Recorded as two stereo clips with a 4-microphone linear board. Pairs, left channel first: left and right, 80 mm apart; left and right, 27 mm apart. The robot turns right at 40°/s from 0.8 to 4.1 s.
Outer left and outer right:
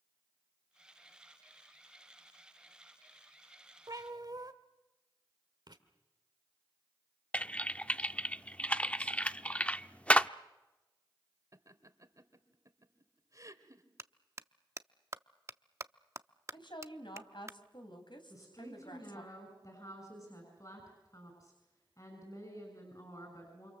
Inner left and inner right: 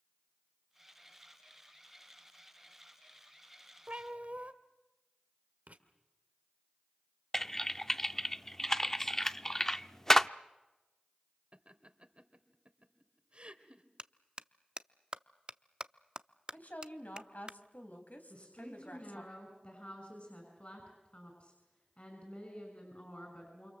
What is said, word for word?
Shall you not ask the locusts the streets and the grasshopper? Are narrow, the houses have flat tops, and many of them are but one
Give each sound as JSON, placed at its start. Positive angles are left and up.
{"t": 3.9, "sound": "a cat meowing", "side_deg": -45, "distance_m": 1.4}
{"t": 5.7, "sound": "writing", "side_deg": -65, "distance_m": 2.0}
{"t": 7.3, "sound": "typing on a keyboard", "side_deg": 15, "distance_m": 0.5}
{"t": 11.5, "sound": "laughter", "side_deg": -45, "distance_m": 2.5}
{"t": 14.0, "sound": "a clap", "side_deg": -35, "distance_m": 0.6}
{"t": 16.5, "sound": "a woman speaking", "side_deg": 75, "distance_m": 4.0}
{"t": 18.3, "sound": "a woman speaking", "side_deg": 45, "distance_m": 6.5}